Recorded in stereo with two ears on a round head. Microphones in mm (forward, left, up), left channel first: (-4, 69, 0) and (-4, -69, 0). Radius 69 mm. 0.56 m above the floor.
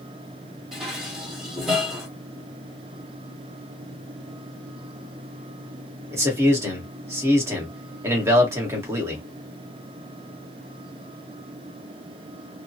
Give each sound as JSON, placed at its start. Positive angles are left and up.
{"t": 0.7, "sound": "dishes clattering", "side_deg": -5, "distance_m": 1.3}
{"t": 6.1, "sound": "a man speaking", "side_deg": -20, "distance_m": 1.1}